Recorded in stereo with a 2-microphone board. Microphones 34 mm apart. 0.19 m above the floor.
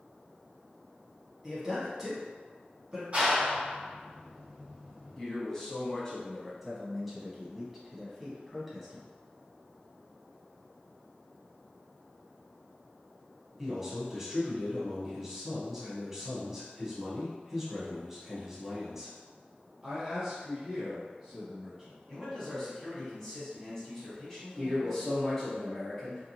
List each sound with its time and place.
1.4 s a man speaking: 15° right (ahead or behind), 1.2 m
3.1 s a clap: 40° right (ahead or behind), 1.4 m
5.2 s a man speaking: 15° left (ahead or behind), 1.0 m
6.6 s a man speaking: centre (ahead or behind), 1.0 m
13.6 s a man speaking: 10° right (ahead or behind), 1.2 m
19.8 s a man speaking: 15° right (ahead or behind), 1.2 m
22.1 s a man speaking: 15° left (ahead or behind), 1.5 m
24.6 s a man speaking: 10° left (ahead or behind), 1.1 m